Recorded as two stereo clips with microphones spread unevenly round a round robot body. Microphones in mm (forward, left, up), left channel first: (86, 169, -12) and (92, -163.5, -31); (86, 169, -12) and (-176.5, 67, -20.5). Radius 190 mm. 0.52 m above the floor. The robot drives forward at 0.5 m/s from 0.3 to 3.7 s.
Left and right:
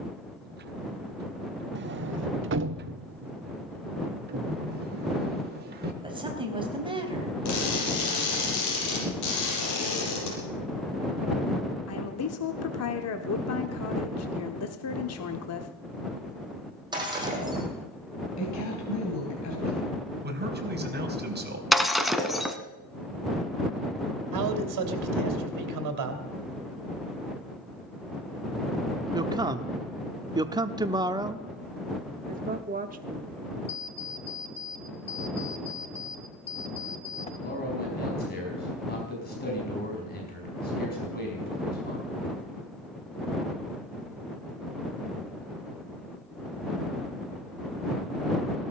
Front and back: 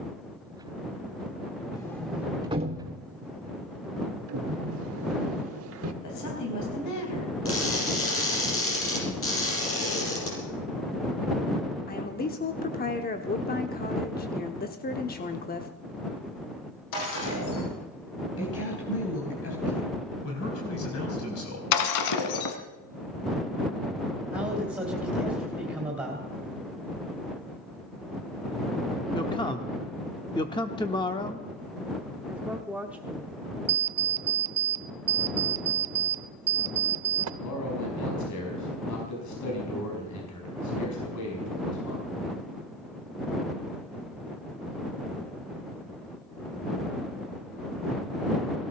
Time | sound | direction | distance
1.8 | a sliding door | 55° right | 0.8 m
6.0 | a woman speaking | 15° right | 4 m
7.5 | crushing | 60° left | 7 m
11.9 | a woman speaking | 65° left | 1.2 m
16.9 | breaking glass | 10° right | 5.5 m
18.4 | a woman speaking | 55° left | 3.5 m
20.2 | a man speaking | 30° right | 4 m
21.7 | breaking glass | straight ahead | 1.6 m
24.3 | a man speaking | 75° right | 2.5 m
29.1 | a man speaking | 35° right | 0.8 m
32.3 | a woman speaking | 80° right | 0.7 m
33.7 | an alarm clock | 165° left | 0.6 m
37.4 | a man speaking | 30° left | 5 m